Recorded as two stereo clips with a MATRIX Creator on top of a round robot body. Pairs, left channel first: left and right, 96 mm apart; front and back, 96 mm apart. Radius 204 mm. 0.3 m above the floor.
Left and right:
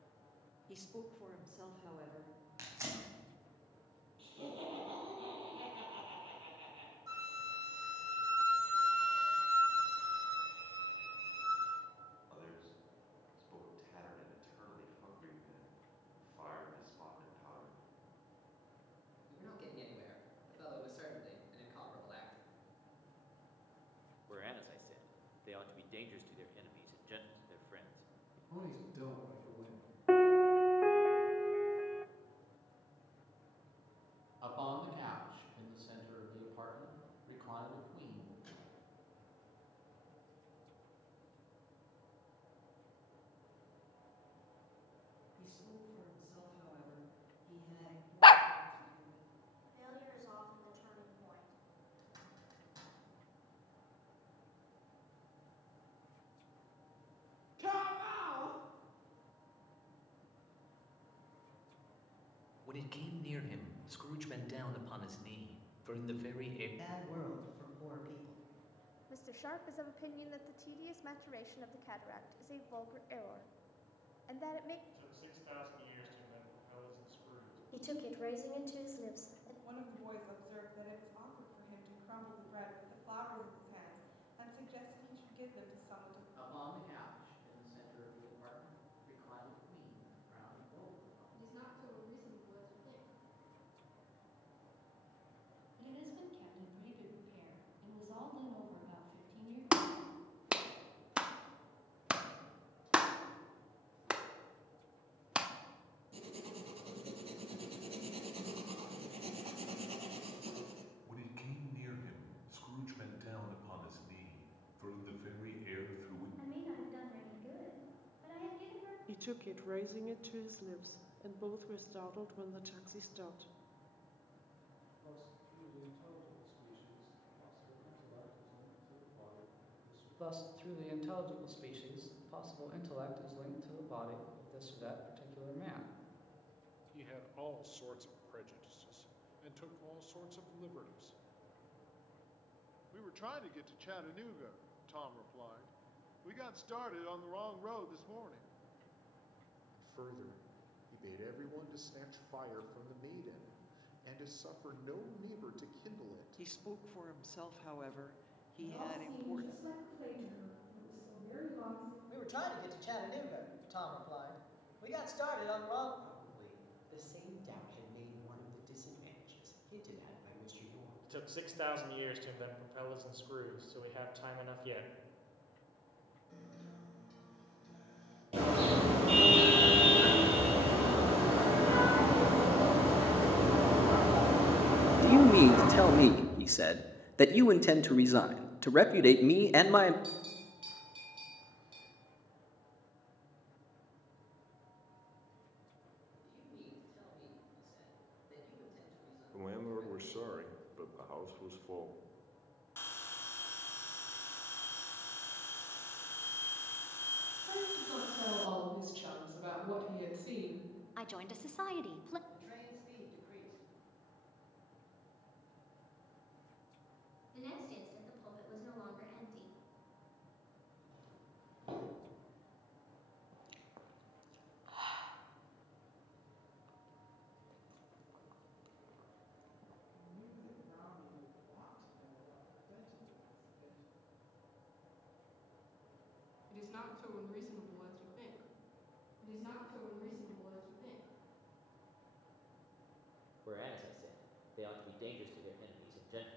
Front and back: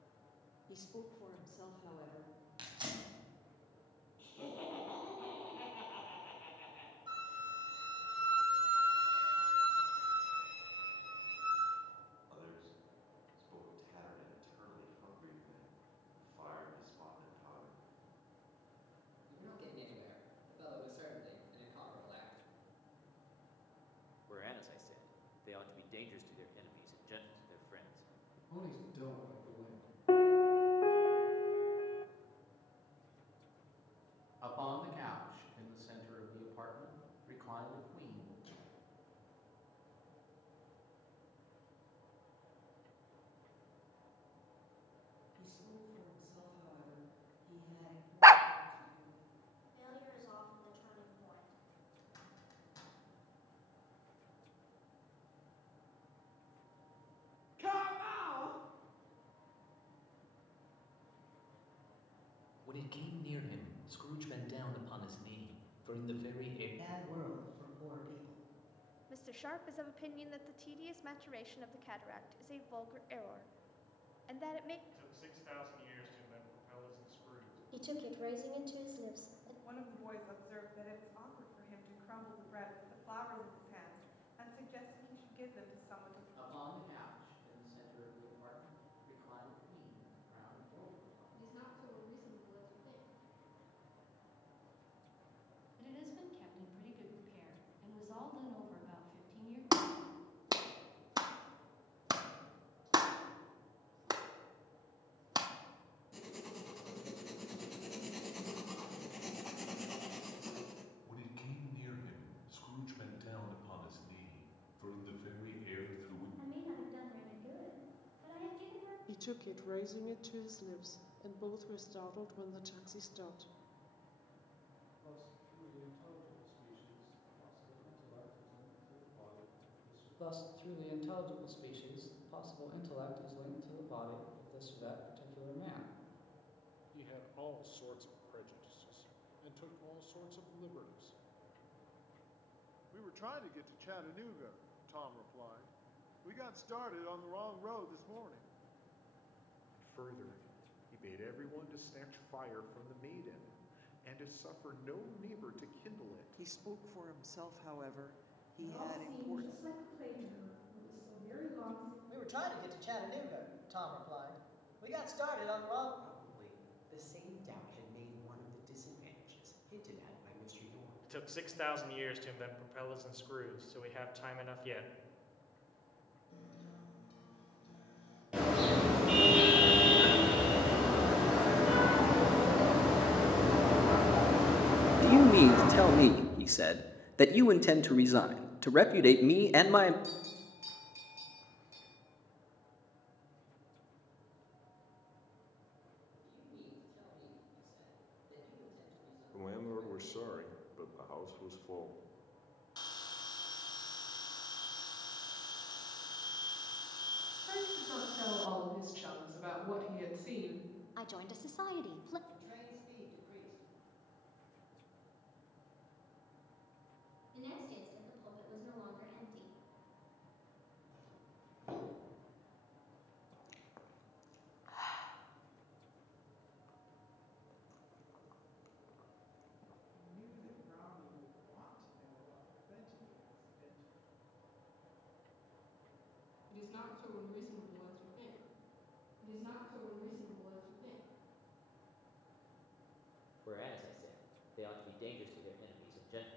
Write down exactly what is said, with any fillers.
He spoke for himself, however. Others spoke of tattered and eternally hungry men who fired and spotted and powdered. You're not getting anywhere. The fellow was certainly an incomparable actor. Whereas, I said, they ought to be dangerous to their enemies and gentle to their friends. Ponies don't like the wind. Upon the couch in the center of the apartment reclined the queen. He spoke for himself, however. He had important things to do. Failure is often the turning point. Come out! When it came near him, Scrooge bent down upon his knee, for in the very air... Bad world for poor people. Mister Sharp is of opinion that the tedious maturation of the cataract is a vulgar error, and that it may... It took six thousand years to invent propellers and screws. He took it, raising it to his lips. One of the boys observed that it was awkward for him to crumble the bread with the flowers in his hands, and suggested he should give them to someone to... Upon the couch in the center of the apartment reclined the queen, frowning forward. He's not so reasonable as you think. But it has been kept in pretty good repair, and was all done over about fifteen years ago. When it came near him, Scrooge bent down upon his knee, for in the very air through which... I may not have done her any good, but I have given her... He took it, raising it to his lips, and both were startled when the taxi stopped. Most truly intelligible species, the possible intellect is linked to the body of this or... Thus, through the intelligible species, the possible intellect is linked to the body of this or that particular man. He had all sorts of prejudices, and took all sorts of liberties. We were trying to get to Chattanooga, Tom replied. We got started on the wrong road this morning. Further, he bade everyone to snatch fire from the maiden, and to suffer no neighbor to kindle it. He spoke for himself, however. He it had important... just like the play to her. It was so very boxy. We were trying to get to Chattanooga, Tom replied. We got started on the wrong... Probably the same doubt had made one of the disadvantages hinted at by Mister York. It took six thousand years to invent propellers and screws, so we have time enough yet. Do you mean to tell me, he said, that you intend to resign, to repudiate me and my... The landlord was sorry, but the house was full. Frank did not tell all of his chums about what he had seen. I joined a society. Pl- the train speed decreased. The next instant, the pulpit was no longer empty. He knew that Brownie would want to know what Benjamin was into. It is not so unreasonable as you think. It is not so unreasonable as you think. Whereas, I said, they ought to be dangerous to their enemies and gentle.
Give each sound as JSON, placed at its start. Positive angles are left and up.
{"t": 0.7, "sound": "a woman speaking", "azimuth_deg": 0, "distance_m": 1.4}
{"t": 2.6, "sound": "tearing paper", "azimuth_deg": -150, "distance_m": 3.5}
{"t": 4.2, "sound": "laughter", "azimuth_deg": -70, "distance_m": 6.5}
{"t": 7.1, "sound": "a flute", "azimuth_deg": -140, "distance_m": 6.5}
{"t": 12.3, "sound": "a man speaking", "azimuth_deg": -165, "distance_m": 4.5}
{"t": 19.3, "sound": "a man speaking", "azimuth_deg": 175, "distance_m": 5.5}
{"t": 24.3, "sound": "a man speaking", "azimuth_deg": -35, "distance_m": 1.7}
{"t": 28.5, "sound": "a man speaking", "azimuth_deg": -35, "distance_m": 5.5}
{"t": 30.1, "sound": "a piano", "azimuth_deg": -5, "distance_m": 1.0}
{"t": 34.4, "sound": "a man speaking", "azimuth_deg": -120, "distance_m": 3.5}
{"t": 38.4, "sound": "a microwave", "azimuth_deg": 5, "distance_m": 4.5}
{"t": 45.4, "sound": "a woman speaking", "azimuth_deg": 165, "distance_m": 9.0}
{"t": 48.2, "sound": "a dog barking", "azimuth_deg": 120, "distance_m": 0.5}
{"t": 49.7, "sound": "a woman speaking", "azimuth_deg": -35, "distance_m": 5.5}
{"t": 52.0, "sound": "a zipper", "azimuth_deg": -45, "distance_m": 3.5}
{"t": 57.6, "sound": "a shout", "azimuth_deg": -120, "distance_m": 2.0}
{"t": 62.6, "sound": "a man speaking", "azimuth_deg": 0, "distance_m": 2.5}
{"t": 66.8, "sound": "a man speaking", "azimuth_deg": 180, "distance_m": 2.5}
{"t": 69.1, "sound": "a woman speaking", "azimuth_deg": 80, "distance_m": 1.2}
{"t": 74.9, "sound": "a man speaking", "azimuth_deg": -100, "distance_m": 3.5}
{"t": 77.7, "sound": "a woman speaking", "azimuth_deg": 150, "distance_m": 1.8}
{"t": 79.6, "sound": "a woman speaking", "azimuth_deg": -70, "distance_m": 3.5}
{"t": 86.3, "sound": "a man speaking", "azimuth_deg": -160, "distance_m": 8.0}
{"t": 91.3, "sound": "a woman speaking", "azimuth_deg": -45, "distance_m": 5.0}
{"t": 95.8, "sound": "a woman speaking", "azimuth_deg": -95, "distance_m": 4.0}
{"t": 99.7, "sound": "a clap", "azimuth_deg": -165, "distance_m": 1.3}
{"t": 106.1, "sound": "writing", "azimuth_deg": -95, "distance_m": 1.4}
{"t": 111.1, "sound": "a man speaking", "azimuth_deg": -30, "distance_m": 3.0}
{"t": 116.4, "sound": "a woman speaking", "azimuth_deg": -165, "distance_m": 3.0}
{"t": 119.1, "sound": "a woman speaking", "azimuth_deg": -25, "distance_m": 1.2}
{"t": 125.0, "sound": "a man speaking", "azimuth_deg": -70, "distance_m": 7.5}
{"t": 130.2, "sound": "a man speaking", "azimuth_deg": -10, "distance_m": 3.0}
{"t": 136.9, "sound": "a man speaking", "azimuth_deg": -5, "distance_m": 1.6}
{"t": 142.9, "sound": "a man speaking", "azimuth_deg": -160, "distance_m": 0.9}
{"t": 149.7, "sound": "a man speaking", "azimuth_deg": -65, "distance_m": 1.6}
{"t": 156.4, "sound": "a woman speaking", "azimuth_deg": 160, "distance_m": 0.9}
{"t": 158.6, "sound": "a woman speaking", "azimuth_deg": -115, "distance_m": 7.5}
{"t": 162.1, "sound": "a man speaking", "azimuth_deg": 140, "distance_m": 2.5}
{"t": 166.0, "sound": "a woman speaking", "azimuth_deg": -130, "distance_m": 3.0}
{"t": 171.0, "sound": "a man speaking", "azimuth_deg": -85, "distance_m": 1.9}
{"t": 176.3, "sound": "a guitar", "azimuth_deg": 0, "distance_m": 5.5}
{"t": 178.3, "sound": "a car horn", "azimuth_deg": -100, "distance_m": 5.0}
{"t": 185.0, "sound": "a man speaking", "azimuth_deg": 45, "distance_m": 1.0}
{"t": 190.0, "sound": "a bell", "azimuth_deg": -120, "distance_m": 4.0}
{"t": 196.2, "sound": "a man speaking", "azimuth_deg": 170, "distance_m": 8.5}
{"t": 199.3, "sound": "a man speaking", "azimuth_deg": -35, "distance_m": 1.6}
{"t": 202.8, "sound": "a bell", "azimuth_deg": 30, "distance_m": 0.8}
{"t": 207.5, "sound": "a woman speaking", "azimuth_deg": -105, "distance_m": 5.0}
{"t": 211.0, "sound": "a woman speaking", "azimuth_deg": 15, "distance_m": 1.3}
{"t": 212.3, "sound": "a man speaking", "azimuth_deg": -165, "distance_m": 6.5}
{"t": 217.3, "sound": "a woman speaking", "azimuth_deg": 175, "distance_m": 6.5}
{"t": 220.9, "sound": "a doorbell", "azimuth_deg": -120, "distance_m": 3.5}
{"t": 223.3, "sound": "a pop", "azimuth_deg": -60, "distance_m": 1.1}
{"t": 229.9, "sound": "a woman speaking", "azimuth_deg": -95, "distance_m": 7.0}
{"t": 236.5, "sound": "a woman speaking", "azimuth_deg": 0, "distance_m": 4.5}
{"t": 239.2, "sound": "a woman speaking", "azimuth_deg": 180, "distance_m": 4.5}
{"t": 243.5, "sound": "a man speaking", "azimuth_deg": -45, "distance_m": 1.5}